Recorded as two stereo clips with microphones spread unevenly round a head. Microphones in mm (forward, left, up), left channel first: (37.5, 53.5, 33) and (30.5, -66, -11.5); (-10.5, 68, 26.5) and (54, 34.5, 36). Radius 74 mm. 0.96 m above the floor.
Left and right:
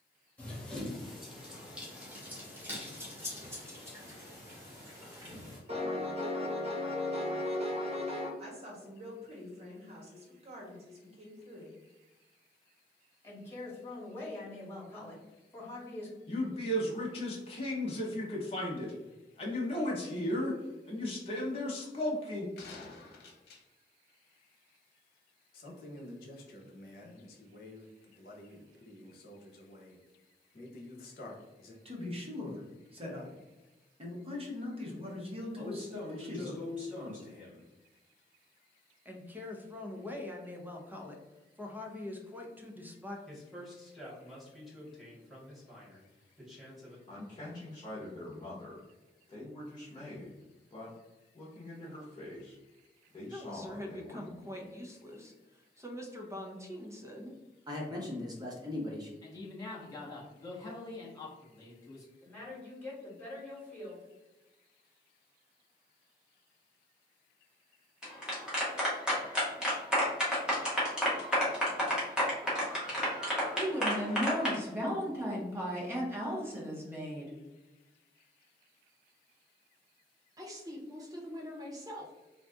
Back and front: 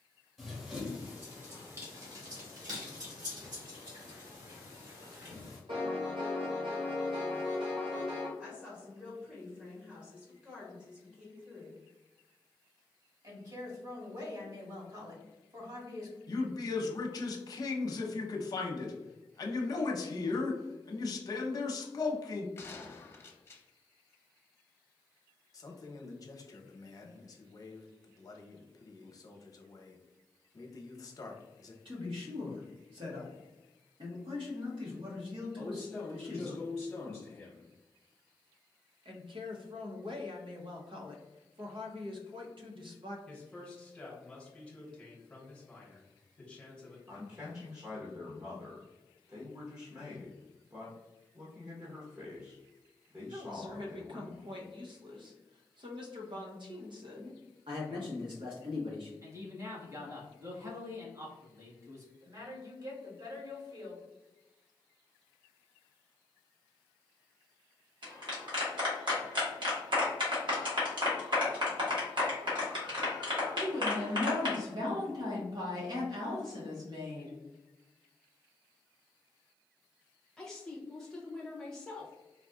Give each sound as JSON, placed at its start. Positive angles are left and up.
{"t": 0.4, "sound": "running footsteps", "azimuth_deg": 45, "distance_m": 1.2}
{"t": 5.7, "sound": "a piano", "azimuth_deg": -45, "distance_m": 1.1}
{"t": 8.4, "sound": "a woman speaking", "azimuth_deg": -110, "distance_m": 1.2}
{"t": 13.2, "sound": "a woman speaking", "azimuth_deg": 10, "distance_m": 1.7}
{"t": 16.3, "sound": "a man speaking", "azimuth_deg": 150, "distance_m": 0.8}
{"t": 22.6, "sound": "a gunshot", "azimuth_deg": 95, "distance_m": 0.8}
{"t": 25.5, "sound": "a man speaking", "azimuth_deg": 120, "distance_m": 0.9}
{"t": 31.9, "sound": "a man speaking", "azimuth_deg": -55, "distance_m": 1.2}
{"t": 35.6, "sound": "a man speaking", "azimuth_deg": -140, "distance_m": 1.1}
{"t": 39.0, "sound": "a woman speaking", "azimuth_deg": -25, "distance_m": 0.7}
{"t": 43.3, "sound": "a man speaking", "azimuth_deg": -155, "distance_m": 1.0}
{"t": 47.1, "sound": "a man speaking", "azimuth_deg": 20, "distance_m": 1.0}
{"t": 53.3, "sound": "a woman speaking", "azimuth_deg": -40, "distance_m": 0.7}
{"t": 57.7, "sound": "a man speaking", "azimuth_deg": -50, "distance_m": 1.2}
{"t": 59.2, "sound": "a man speaking", "azimuth_deg": 15, "distance_m": 1.7}
{"t": 62.2, "sound": "a woman speaking", "azimuth_deg": 0, "distance_m": 1.9}
{"t": 68.0, "sound": "a clap", "azimuth_deg": -10, "distance_m": 1.5}
{"t": 73.6, "sound": "a woman speaking", "azimuth_deg": -45, "distance_m": 1.0}
{"t": 80.4, "sound": "a woman speaking", "azimuth_deg": -130, "distance_m": 0.7}